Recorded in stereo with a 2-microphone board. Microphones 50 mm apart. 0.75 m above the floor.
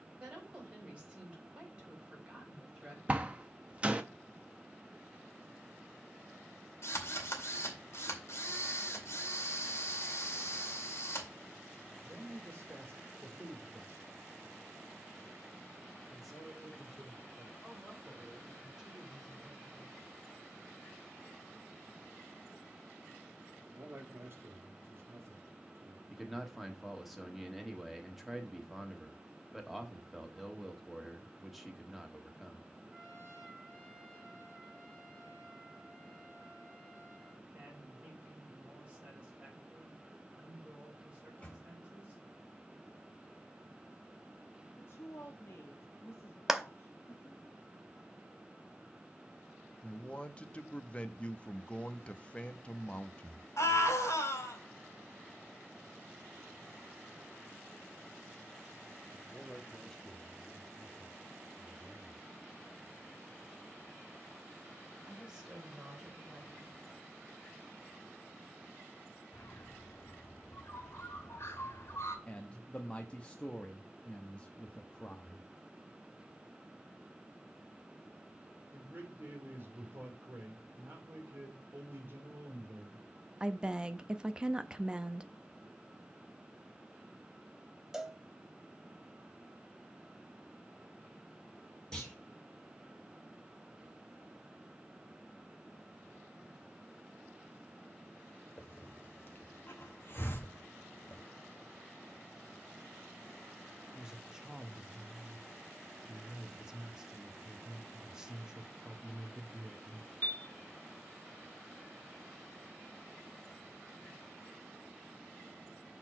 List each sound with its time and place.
0.2 s a woman speaking: 20° right (ahead or behind), 4 m
3.1 s a door slam: 25° right (ahead or behind), 0.7 m
6.8 s a drill: 55° left (ahead or behind), 2.5 m
12.0 s a man speaking: 40° right (ahead or behind), 3 m
16.1 s a man speaking: centre (ahead or behind), 2.5 m
17.6 s a man speaking: 10° right (ahead or behind), 3 m
23.6 s a man speaking: 50° right (ahead or behind), 1.8 m
26.1 s a man speaking: centre (ahead or behind), 1.4 m
32.9 s a trumpet: 5° right (ahead or behind), 4 m
37.5 s a woman speaking: 25° right (ahead or behind), 3.5 m
41.2 s a microwave: 25° left (ahead or behind), 2.5 m
44.8 s a woman speaking: 50° left (ahead or behind), 0.8 m
46.5 s a clap: 10° right (ahead or behind), 0.7 m
49.8 s a man speaking: 20° left (ahead or behind), 0.7 m
53.6 s a scream: 70° left (ahead or behind), 2 m
59.1 s a man speaking: 10° left (ahead or behind), 1.0 m
65.0 s a woman speaking: 15° right (ahead or behind), 3 m
69.3 s a bird: 55° left (ahead or behind), 1.7 m
72.3 s a man speaking: 20° left (ahead or behind), 0.8 m
78.7 s a man speaking: 45° right (ahead or behind), 3 m
83.4 s a woman speaking: 20° right (ahead or behind), 0.5 m
87.9 s a cowbell: 10° right (ahead or behind), 0.7 m
91.9 s a clunk: 10° left (ahead or behind), 3 m
98.6 s a hiss: 45° left (ahead or behind), 1.1 m
104.0 s a woman speaking: 15° right (ahead or behind), 0.7 m
110.2 s a piano: 30° left (ahead or behind), 2 m